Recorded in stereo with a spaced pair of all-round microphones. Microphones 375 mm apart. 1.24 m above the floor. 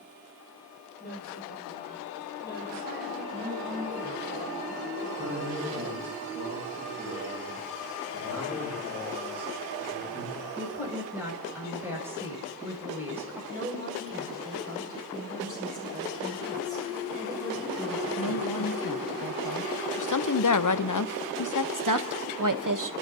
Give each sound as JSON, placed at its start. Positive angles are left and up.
{"t": 1.0, "sound": "a woman speaking", "side_deg": 25, "distance_m": 5.5}
{"t": 3.3, "sound": "a woman speaking", "side_deg": -25, "distance_m": 9.0}
{"t": 5.2, "sound": "a man speaking", "side_deg": -40, "distance_m": 9.0}
{"t": 10.6, "sound": "a woman speaking", "side_deg": -5, "distance_m": 5.5}
{"t": 13.5, "sound": "a woman speaking", "side_deg": -35, "distance_m": 5.0}
{"t": 18.2, "sound": "a woman speaking", "side_deg": 60, "distance_m": 0.9}
{"t": 20.0, "sound": "a woman speaking", "side_deg": 55, "distance_m": 0.6}
{"t": 21.7, "sound": "a woman speaking", "side_deg": -55, "distance_m": 0.8}